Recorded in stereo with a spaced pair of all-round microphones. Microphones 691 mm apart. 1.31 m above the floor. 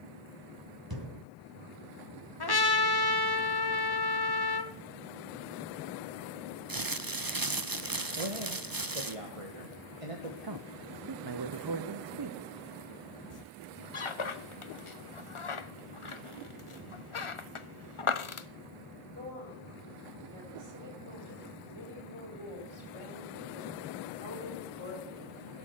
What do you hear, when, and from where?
0.9 s a thud: 30° right (ahead or behind), 3 m
2.4 s a trumpet: 35° left (ahead or behind), 1.2 m
6.7 s crumpling: 30° right (ahead or behind), 0.8 m
8.2 s a man speaking: 50° right (ahead or behind), 1.7 m
10.4 s a man speaking: 35° right (ahead or behind), 0.6 m
13.3 s a squeak: 45° left (ahead or behind), 0.8 m
19.1 s a woman speaking: 45° right (ahead or behind), 6 m